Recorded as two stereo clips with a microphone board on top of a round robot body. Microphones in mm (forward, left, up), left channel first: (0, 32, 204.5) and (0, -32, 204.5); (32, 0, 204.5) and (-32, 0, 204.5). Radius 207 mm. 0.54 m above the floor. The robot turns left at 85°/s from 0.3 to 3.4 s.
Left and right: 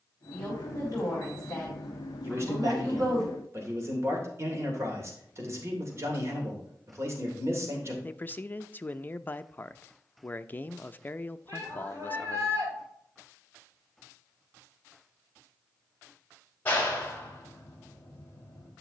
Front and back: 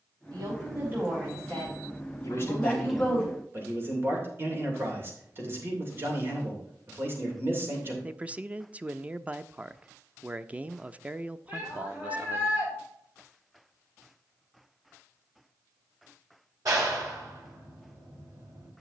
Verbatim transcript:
He opened the door and said, He "I reached will it let back at you him, go." but he was embarked in an enterprise to dispute with Johnny Hannibal, a place near Miss Saint John. They proceeded to a nearby park, where a game of aerial puntball was already.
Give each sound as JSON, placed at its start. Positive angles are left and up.
{"t": 0.3, "sound": "a woman speaking", "azimuth_deg": 165, "distance_m": 3.5}
{"t": 2.2, "sound": "a man speaking", "azimuth_deg": -35, "distance_m": 3.0}
{"t": 8.0, "sound": "a man speaking", "azimuth_deg": 130, "distance_m": 0.6}
{"t": 11.5, "sound": "a shout", "azimuth_deg": -120, "distance_m": 4.0}
{"t": 16.6, "sound": "a clap", "azimuth_deg": 155, "distance_m": 3.0}